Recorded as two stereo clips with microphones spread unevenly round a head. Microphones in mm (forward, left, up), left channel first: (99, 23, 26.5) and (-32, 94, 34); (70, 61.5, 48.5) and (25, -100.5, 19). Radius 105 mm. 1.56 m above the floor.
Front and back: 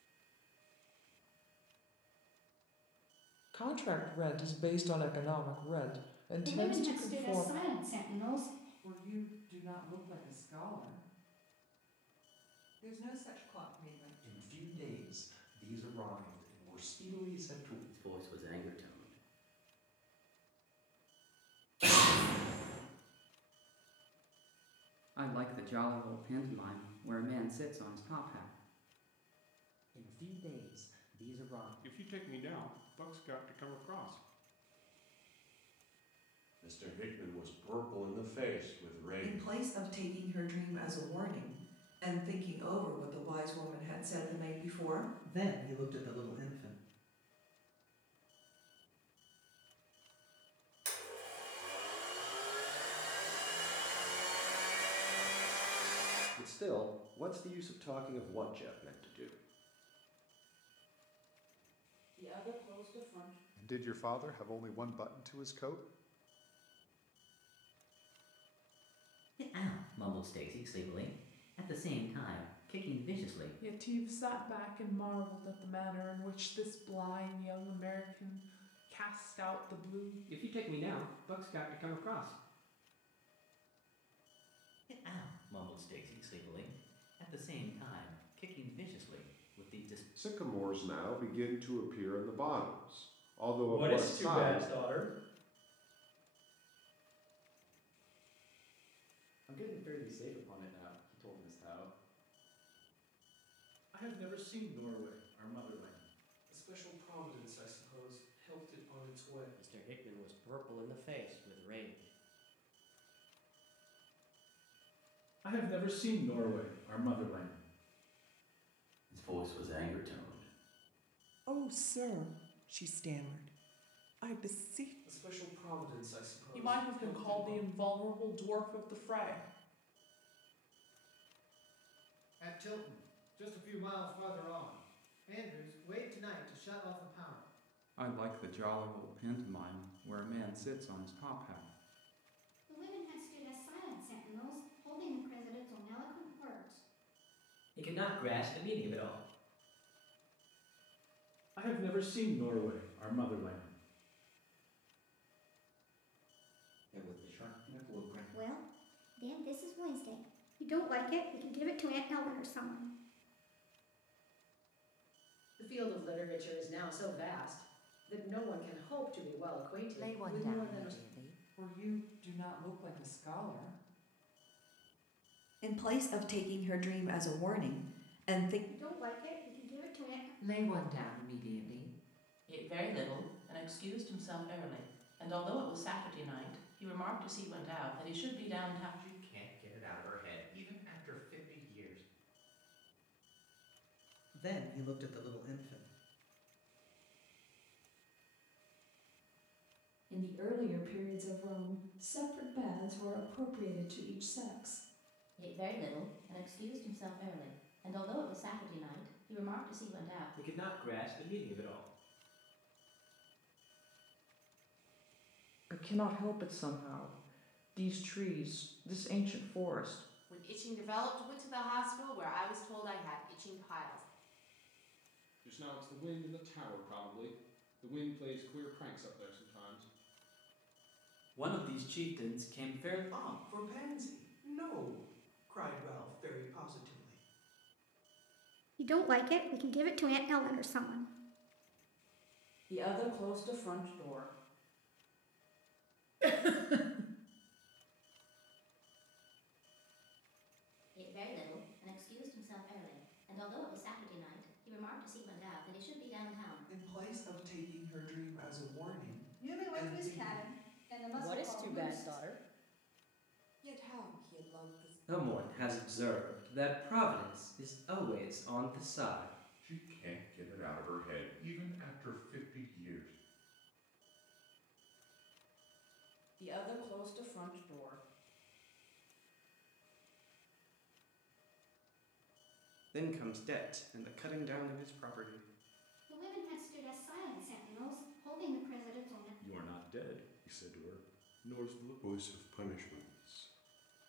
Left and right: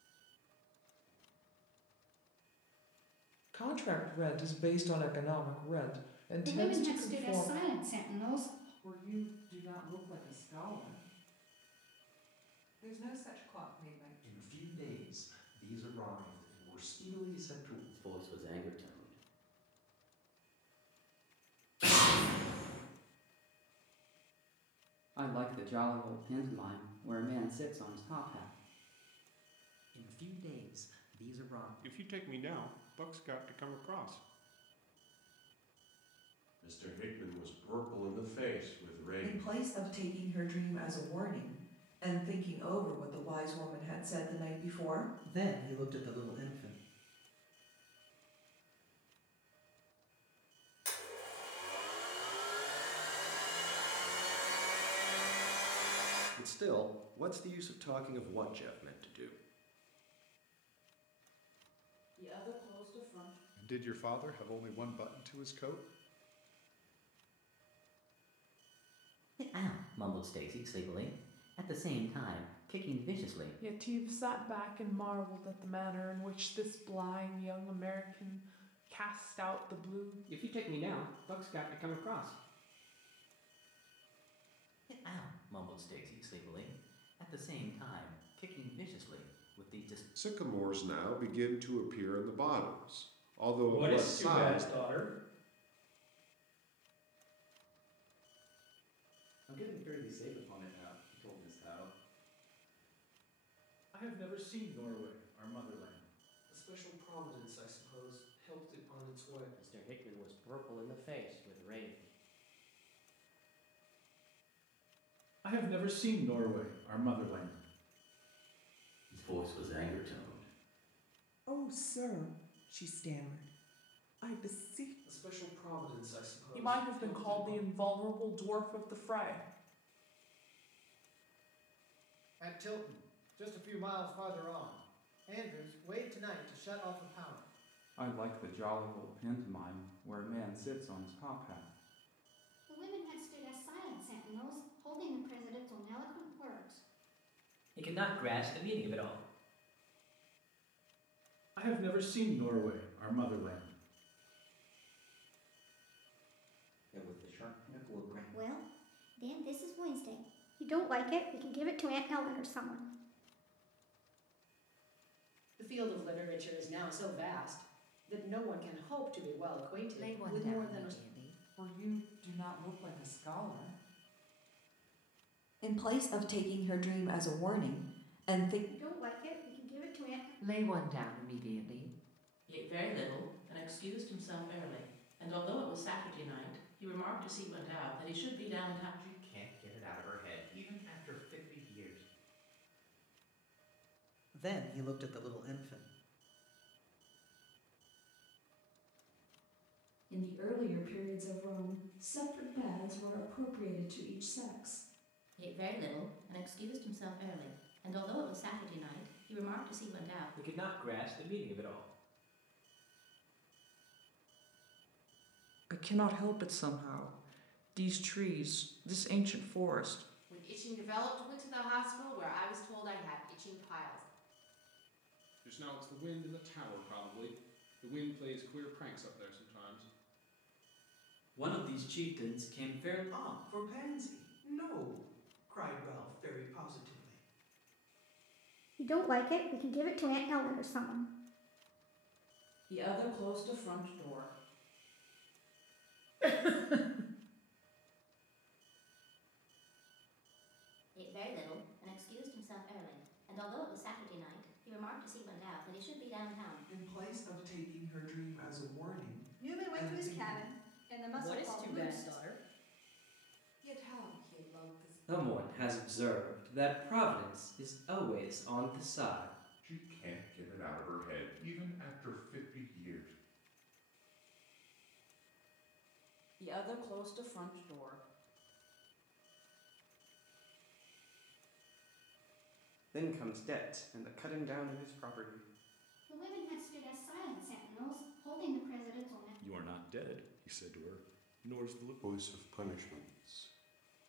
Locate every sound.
3.5 s a woman speaking: 25° left, 1.0 m
6.5 s a woman speaking: 150° right, 1.0 m
8.8 s a woman speaking: 150° left, 3.5 m
12.8 s a woman speaking: straight ahead, 2 m
14.2 s a man speaking: 105° left, 2.5 m
17.9 s a man speaking: 175° right, 1.0 m
21.8 s an explosion: 105° left, 2 m
25.2 s a man speaking: 175° right, 0.7 m
29.9 s a man speaking: 135° right, 0.7 m
31.8 s a man speaking: 70° right, 0.6 m
36.6 s a man speaking: 80° left, 2.5 m
39.2 s a woman speaking: 145° left, 2.5 m
45.2 s a man speaking: 160° right, 1.1 m
50.9 s a blender: 120° left, 3.5 m
56.4 s a man speaking: 120° right, 0.7 m
62.2 s a woman speaking: 95° left, 2.5 m
63.6 s a man speaking: 40° left, 0.6 m
69.4 s a man speaking: 35° right, 0.8 m
73.6 s a woman speaking: 20° right, 0.7 m
80.3 s a man speaking: straight behind, 0.6 m
84.9 s a man speaking: 10° left, 1.3 m
90.2 s a man speaking: 125° right, 0.6 m
93.7 s a woman speaking: 45° left, 2.5 m
99.5 s a man speaking: 35° left, 1.4 m
103.9 s a man speaking: 160° left, 1.5 m
106.5 s a man speaking: 130° left, 3.5 m
109.6 s a man speaking: 150° left, 0.6 m
115.4 s a man speaking: 75° right, 0.9 m
119.1 s a man speaking: 90° left, 3.5 m
121.5 s a woman speaking: 120° left, 0.6 m
125.0 s a man speaking: 115° left, 3.5 m
126.5 s a woman speaking: straight ahead, 1.2 m
132.4 s a man speaking: 35° right, 2.0 m
138.0 s a man speaking: 155° left, 0.7 m
142.7 s a woman speaking: 35° right, 1.9 m
147.8 s a man speaking: 20° right, 2.5 m
151.6 s a man speaking: 110° right, 0.9 m
156.9 s a man speaking: 130° left, 3.5 m
158.3 s a woman speaking: 160° right, 0.7 m
160.6 s a woman speaking: 15° right, 0.8 m
165.6 s a woman speaking: 60° right, 1.8 m
169.9 s a woman speaking: 45° left, 0.7 m
171.6 s a woman speaking: 15° left, 1.7 m
175.6 s a woman speaking: 10° left, 1.0 m
178.7 s a woman speaking: 35° left, 1.9 m
180.4 s a woman speaking: 20° right, 1.3 m
182.5 s a woman speaking: 70° left, 3 m
189.0 s a man speaking: 140° left, 2.5 m
194.3 s a man speaking: 20° right, 1.0 m
200.1 s a woman speaking: 105° left, 3 m
205.4 s a woman speaking: 135° right, 1.0 m
210.4 s a man speaking: 35° right, 1.3 m
215.7 s a woman speaking: 110° right, 0.5 m
220.3 s a woman speaking: 50° left, 2 m
225.4 s a man speaking: 155° right, 0.7 m
231.4 s a man speaking: 50° left, 2.0 m
233.1 s a woman speaking: 95° left, 4 m
238.8 s a woman speaking: 150° left, 0.5 m
242.7 s a woman speaking: 45° left, 1.4 m
246.2 s a giggle: 160° left, 0.5 m
250.9 s a woman speaking: straight ahead, 2.5 m
256.7 s a woman speaking: 95° left, 4 m
259.4 s a woman speaking: 15° right, 2 m
261.2 s a woman speaking: 90° left, 0.8 m
263.6 s a woman speaking: 90° left, 1.8 m
265.1 s a man speaking: 160° right, 0.7 m
269.6 s a man speaking: 155° left, 1.9 m
276.4 s a woman speaking: 5° left, 1.5 m
282.9 s a man speaking: straight behind, 0.7 m
286.1 s a woman speaking: 145° left, 3 m
289.4 s a man speaking: 70° right, 0.7 m
292.0 s a man speaking: 40° right, 0.9 m